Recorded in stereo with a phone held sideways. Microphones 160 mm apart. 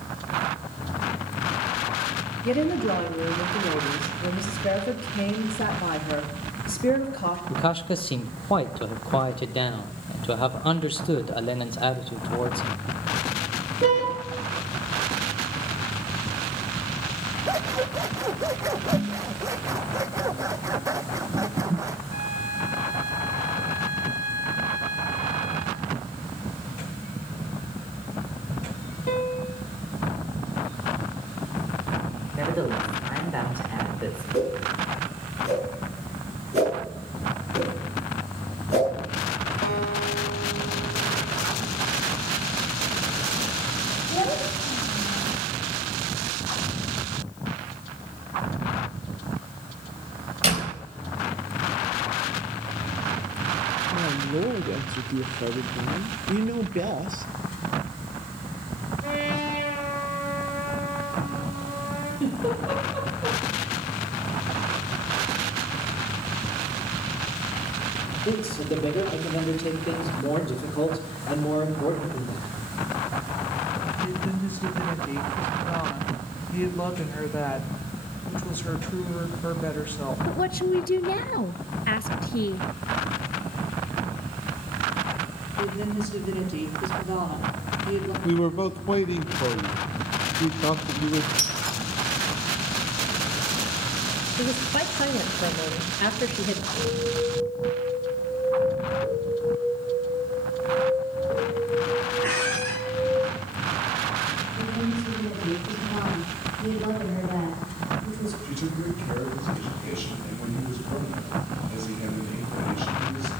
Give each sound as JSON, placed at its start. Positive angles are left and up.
{"t": 2.4, "sound": "a woman speaking", "side_deg": 65, "distance_m": 2.5}
{"t": 7.5, "sound": "a man speaking", "side_deg": 35, "distance_m": 1.0}
{"t": 13.8, "sound": "a car horn", "side_deg": -50, "distance_m": 7.0}
{"t": 17.5, "sound": "scissors", "side_deg": -20, "distance_m": 0.6}
{"t": 22.1, "sound": "a flute", "side_deg": 55, "distance_m": 3.5}
{"t": 29.1, "sound": "a piano", "side_deg": 60, "distance_m": 1.2}
{"t": 32.3, "sound": "a man speaking", "side_deg": -10, "distance_m": 4.5}
{"t": 34.3, "sound": "a whoosh", "side_deg": -45, "distance_m": 8.5}
{"t": 39.6, "sound": "a guitar", "side_deg": 70, "distance_m": 2.5}
{"t": 44.1, "sound": "a child speaking", "side_deg": 35, "distance_m": 4.5}
{"t": 50.4, "sound": "a door slam", "side_deg": -40, "distance_m": 4.5}
{"t": 53.9, "sound": "a woman speaking", "side_deg": -55, "distance_m": 0.7}
{"t": 59.0, "sound": "a trumpet", "side_deg": -50, "distance_m": 9.5}
{"t": 62.2, "sound": "a giggle", "side_deg": -10, "distance_m": 6.5}
{"t": 68.1, "sound": "a man speaking", "side_deg": 35, "distance_m": 3.5}
{"t": 74.0, "sound": "a woman speaking", "side_deg": 10, "distance_m": 1.7}
{"t": 80.3, "sound": "a woman speaking", "side_deg": 70, "distance_m": 0.7}
{"t": 85.6, "sound": "a woman speaking", "side_deg": -45, "distance_m": 3.0}
{"t": 88.2, "sound": "a man speaking", "side_deg": 40, "distance_m": 0.8}
{"t": 91.4, "sound": "breaking glass", "side_deg": 60, "distance_m": 3.0}
{"t": 94.4, "sound": "a woman speaking", "side_deg": 60, "distance_m": 1.8}
{"t": 96.8, "sound": "an alarm", "side_deg": -20, "distance_m": 9.0}
{"t": 102.2, "sound": "a squeak", "side_deg": 10, "distance_m": 5.5}
{"t": 104.6, "sound": "a woman speaking", "side_deg": -20, "distance_m": 7.0}
{"t": 108.4, "sound": "a man speaking", "side_deg": -45, "distance_m": 8.5}